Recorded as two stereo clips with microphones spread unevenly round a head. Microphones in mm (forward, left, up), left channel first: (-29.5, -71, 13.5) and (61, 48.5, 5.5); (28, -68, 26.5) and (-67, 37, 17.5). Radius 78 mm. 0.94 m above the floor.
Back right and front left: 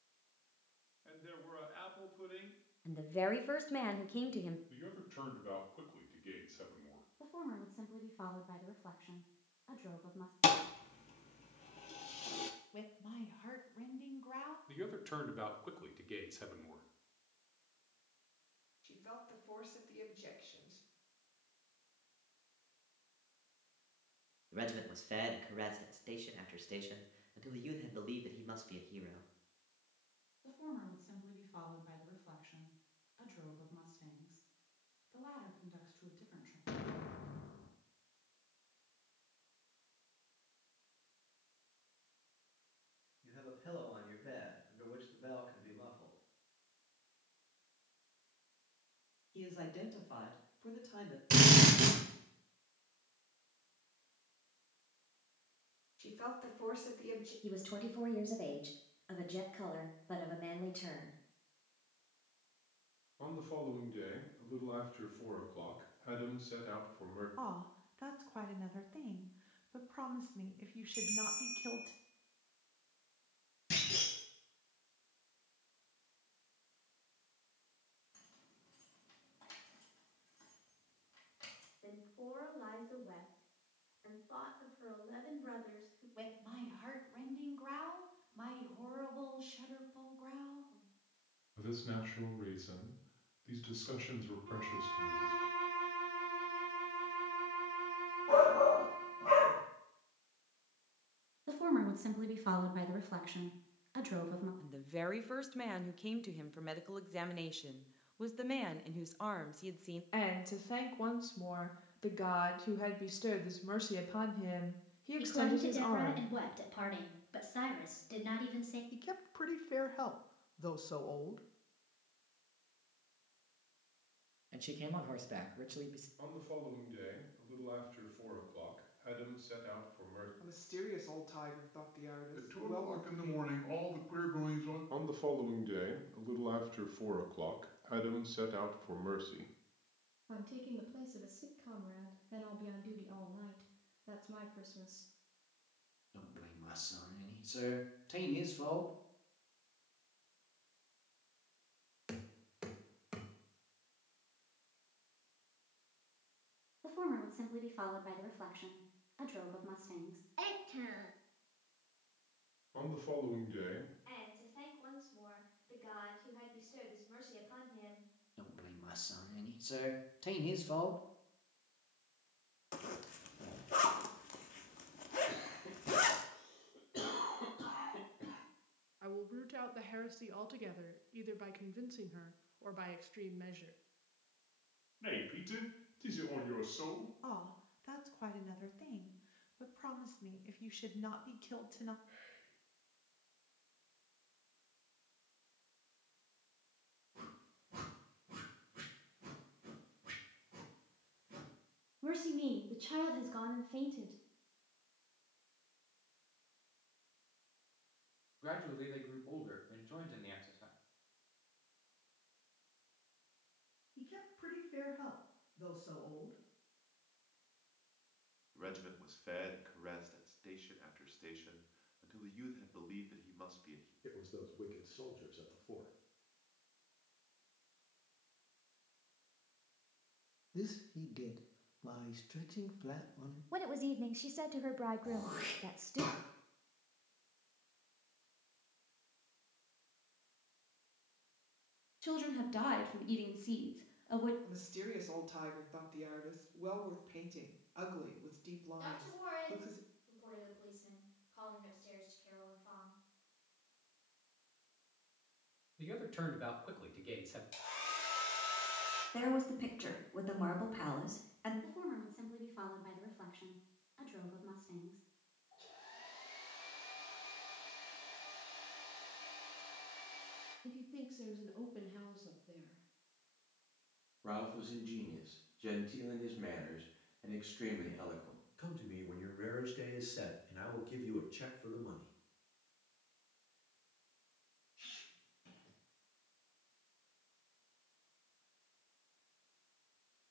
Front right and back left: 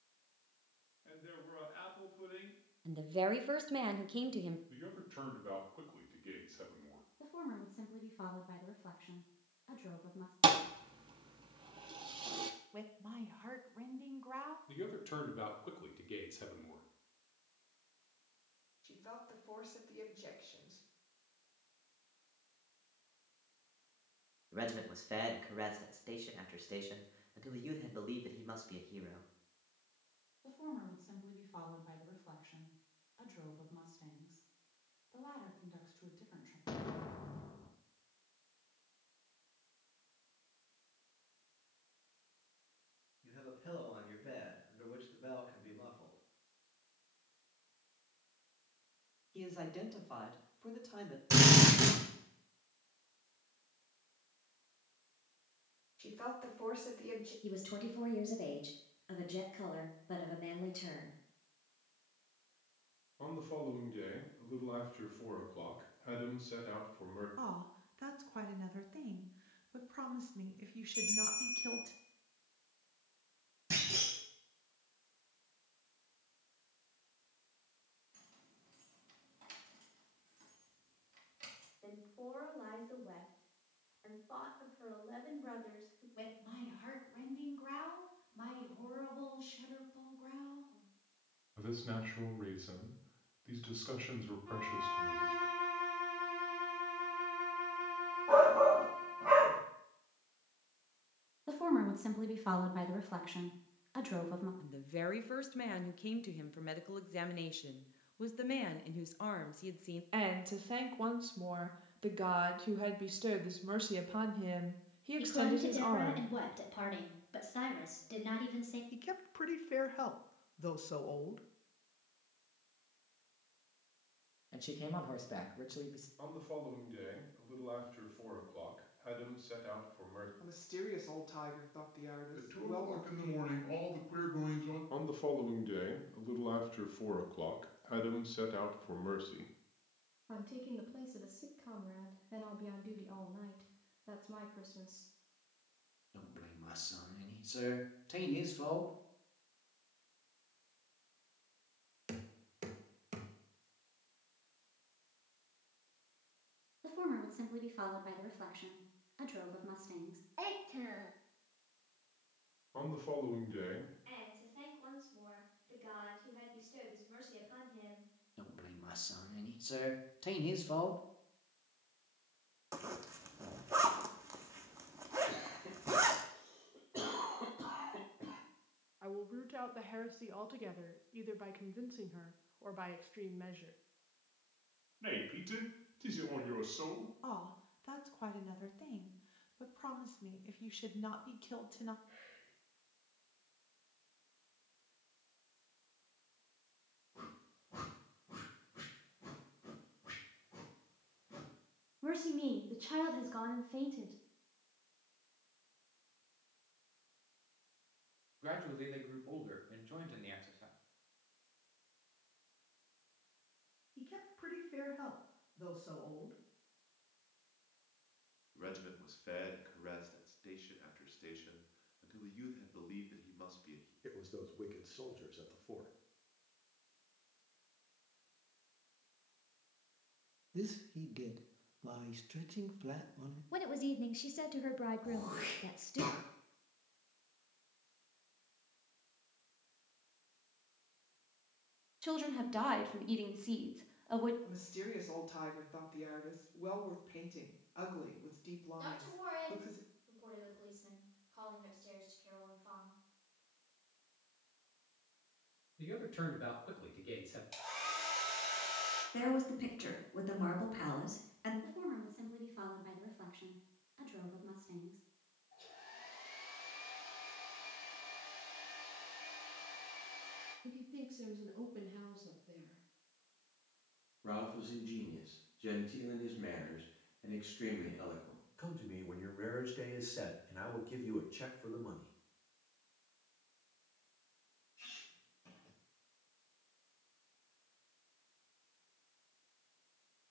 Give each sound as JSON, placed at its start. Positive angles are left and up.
{"t": 1.1, "sound": "a man speaking", "azimuth_deg": -40, "distance_m": 1.5}
{"t": 2.9, "sound": "a woman speaking", "azimuth_deg": 160, "distance_m": 0.6}
{"t": 4.7, "sound": "a man speaking", "azimuth_deg": -170, "distance_m": 3.0}
{"t": 7.2, "sound": "a woman speaking", "azimuth_deg": -55, "distance_m": 0.8}
{"t": 10.4, "sound": "a thud", "azimuth_deg": -170, "distance_m": 0.5}
{"t": 12.7, "sound": "a woman speaking", "azimuth_deg": -160, "distance_m": 0.9}
{"t": 14.7, "sound": "a man speaking", "azimuth_deg": -30, "distance_m": 1.1}
{"t": 18.8, "sound": "a woman speaking", "azimuth_deg": -110, "distance_m": 2.0}
{"t": 24.5, "sound": "a man speaking", "azimuth_deg": 65, "distance_m": 0.9}
{"t": 30.4, "sound": "a woman speaking", "azimuth_deg": -110, "distance_m": 3.0}
{"t": 36.7, "sound": "an explosion", "azimuth_deg": -110, "distance_m": 0.5}
{"t": 43.2, "sound": "a man speaking", "azimuth_deg": -80, "distance_m": 4.0}
{"t": 49.3, "sound": "a man speaking", "azimuth_deg": -135, "distance_m": 2.0}
{"t": 51.3, "sound": "a drill", "azimuth_deg": 70, "distance_m": 1.5}
{"t": 56.0, "sound": "a woman speaking", "azimuth_deg": -130, "distance_m": 4.0}
{"t": 57.4, "sound": "a woman speaking", "azimuth_deg": -50, "distance_m": 1.2}
{"t": 63.2, "sound": "a man speaking", "azimuth_deg": -85, "distance_m": 3.5}
{"t": 67.4, "sound": "a woman speaking", "azimuth_deg": 130, "distance_m": 0.9}
{"t": 70.9, "sound": "a bell", "azimuth_deg": 70, "distance_m": 2.0}
{"t": 73.7, "sound": "a clunk", "azimuth_deg": -155, "distance_m": 1.8}
{"t": 78.1, "sound": "keys jangling", "azimuth_deg": 160, "distance_m": 1.7}
{"t": 81.8, "sound": "a woman speaking", "azimuth_deg": -130, "distance_m": 4.0}
{"t": 86.2, "sound": "a woman speaking", "azimuth_deg": -30, "distance_m": 2.5}
{"t": 91.6, "sound": "a man speaking", "azimuth_deg": -150, "distance_m": 2.5}
{"t": 94.5, "sound": "a violin", "azimuth_deg": 60, "distance_m": 1.7}
{"t": 98.3, "sound": "a shout", "azimuth_deg": -155, "distance_m": 0.9}
{"t": 101.5, "sound": "a woman speaking", "azimuth_deg": 45, "distance_m": 1.0}
{"t": 104.6, "sound": "a woman speaking", "azimuth_deg": -35, "distance_m": 0.5}
{"t": 110.1, "sound": "a woman speaking", "azimuth_deg": 170, "distance_m": 0.8}
{"t": 115.2, "sound": "a woman speaking", "azimuth_deg": -90, "distance_m": 1.7}
{"t": 118.9, "sound": "a woman speaking", "azimuth_deg": -70, "distance_m": 0.6}
{"t": 124.5, "sound": "a man speaking", "azimuth_deg": 20, "distance_m": 0.8}
{"t": 126.2, "sound": "a man speaking", "azimuth_deg": 50, "distance_m": 2.0}
{"t": 130.4, "sound": "a woman speaking", "azimuth_deg": -75, "distance_m": 0.9}
{"t": 132.3, "sound": "a man speaking", "azimuth_deg": -45, "distance_m": 2.0}
{"t": 134.9, "sound": "a man speaking", "azimuth_deg": 0, "distance_m": 0.8}
{"t": 140.3, "sound": "a woman speaking", "azimuth_deg": 60, "distance_m": 1.0}
{"t": 146.1, "sound": "a man speaking", "azimuth_deg": -85, "distance_m": 1.6}
{"t": 152.1, "sound": "knocking", "azimuth_deg": 135, "distance_m": 0.8}
{"t": 156.8, "sound": "a woman speaking", "azimuth_deg": 130, "distance_m": 1.4}
{"t": 160.4, "sound": "a child speaking", "azimuth_deg": 60, "distance_m": 0.7}
{"t": 162.7, "sound": "a man speaking", "azimuth_deg": -110, "distance_m": 3.0}
{"t": 164.1, "sound": "a woman speaking", "azimuth_deg": 165, "distance_m": 3.5}
{"t": 168.4, "sound": "a man speaking", "azimuth_deg": -85, "distance_m": 1.0}
{"t": 172.7, "sound": "a zipper", "azimuth_deg": -155, "distance_m": 0.6}
{"t": 175.3, "sound": "a cough", "azimuth_deg": -155, "distance_m": 3.5}
{"t": 179.0, "sound": "a woman speaking", "azimuth_deg": 55, "distance_m": 0.6}
{"t": 185.0, "sound": "a man speaking", "azimuth_deg": 180, "distance_m": 1.6}
{"t": 187.2, "sound": "a woman speaking", "azimuth_deg": -100, "distance_m": 0.9}
{"t": 192.1, "sound": "whispering", "azimuth_deg": 85, "distance_m": 2.5}
{"t": 197.2, "sound": "a whoosh", "azimuth_deg": 25, "distance_m": 1.5}
{"t": 202.0, "sound": "a woman speaking", "azimuth_deg": 70, "distance_m": 0.8}
{"t": 208.4, "sound": "a man speaking", "azimuth_deg": 165, "distance_m": 1.6}
{"t": 214.0, "sound": "a woman speaking", "azimuth_deg": -130, "distance_m": 1.8}
{"t": 218.6, "sound": "a man speaking", "azimuth_deg": -30, "distance_m": 1.3}
{"t": 224.0, "sound": "a man speaking", "azimuth_deg": -145, "distance_m": 0.9}
{"t": 230.5, "sound": "a man speaking", "azimuth_deg": 165, "distance_m": 0.7}
{"t": 233.5, "sound": "a woman speaking", "azimuth_deg": -20, "distance_m": 0.6}
{"t": 235.0, "sound": "throat clearing", "azimuth_deg": -40, "distance_m": 4.0}
{"t": 242.0, "sound": "a woman speaking", "azimuth_deg": -145, "distance_m": 1.2}
{"t": 244.4, "sound": "a woman speaking", "azimuth_deg": 5, "distance_m": 1.7}
{"t": 248.8, "sound": "a woman speaking", "azimuth_deg": -175, "distance_m": 2.0}
{"t": 255.8, "sound": "a man speaking", "azimuth_deg": -40, "distance_m": 3.5}
{"t": 257.5, "sound": "a hair dryer", "azimuth_deg": -135, "distance_m": 2.0}
{"t": 259.1, "sound": "a woman speaking", "azimuth_deg": -50, "distance_m": 1.8}
{"t": 261.6, "sound": "a woman speaking", "azimuth_deg": 150, "distance_m": 2.5}
{"t": 265.5, "sound": "a hair dryer", "azimuth_deg": -70, "distance_m": 3.0}
{"t": 270.6, "sound": "a woman speaking", "azimuth_deg": 140, "distance_m": 1.2}
{"t": 274.2, "sound": "a man speaking", "azimuth_deg": -45, "distance_m": 1.8}
{"t": 278.6, "sound": "a man speaking", "azimuth_deg": -120, "distance_m": 2.0}
{"t": 284.8, "sound": "a squeak", "azimuth_deg": -115, "distance_m": 3.0}